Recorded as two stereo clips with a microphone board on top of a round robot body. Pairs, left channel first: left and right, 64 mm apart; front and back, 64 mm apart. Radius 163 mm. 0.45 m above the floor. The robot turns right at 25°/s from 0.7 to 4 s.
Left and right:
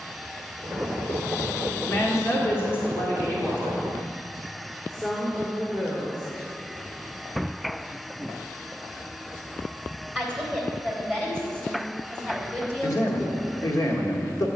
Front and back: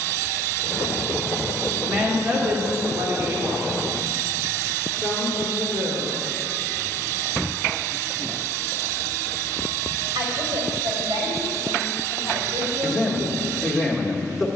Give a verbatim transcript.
Man noticed my apron, some of the road. I took it to the bench and had a good look. Examine. Examine.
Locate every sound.
1.9 s a woman speaking: 105° left, 1.6 m; by 4.2 s 160° left, 1.6 m
4.9 s a woman speaking: 165° left, 1.9 m
10.2 s a woman speaking: 165° left, 3.5 m
12.8 s a man speaking: 95° left, 1.9 m